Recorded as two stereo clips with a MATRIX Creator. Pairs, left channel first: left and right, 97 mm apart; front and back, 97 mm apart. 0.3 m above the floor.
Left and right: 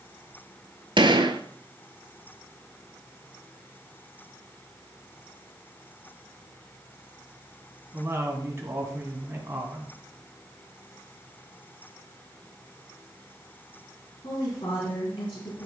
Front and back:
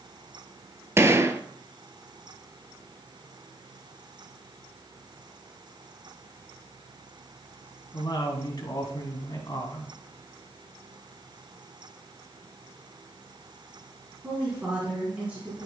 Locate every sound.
1.0 s a gunshot: 120° right, 0.8 m
7.9 s a woman speaking: 35° right, 2.5 m
14.2 s a woman speaking: 110° left, 4 m